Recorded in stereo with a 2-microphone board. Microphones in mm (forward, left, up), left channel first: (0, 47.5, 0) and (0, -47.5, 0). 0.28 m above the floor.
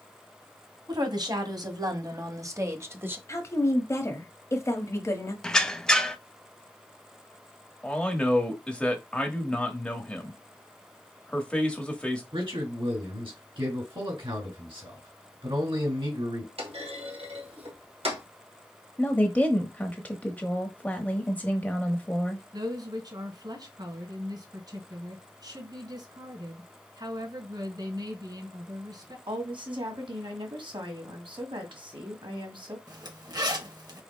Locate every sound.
0.9 s a woman speaking: 50° right (ahead or behind), 1.7 m; by 3.2 s 20° right (ahead or behind), 0.9 m
3.3 s a woman speaking: 30° left (ahead or behind), 1.2 m
5.4 s a squeak: 5° left (ahead or behind), 0.5 m
7.8 s a man speaking: 10° left (ahead or behind), 1.2 m
12.3 s a man speaking: 65° right (ahead or behind), 3 m
16.6 s a clunk: 85° right, 2.5 m
19.0 s a woman speaking: 15° left (ahead or behind), 1.0 m
22.5 s a woman speaking: 50° right (ahead or behind), 2 m
29.3 s a woman speaking: 60° right (ahead or behind), 2.0 m
32.9 s a zipper: 45° right (ahead or behind), 1.0 m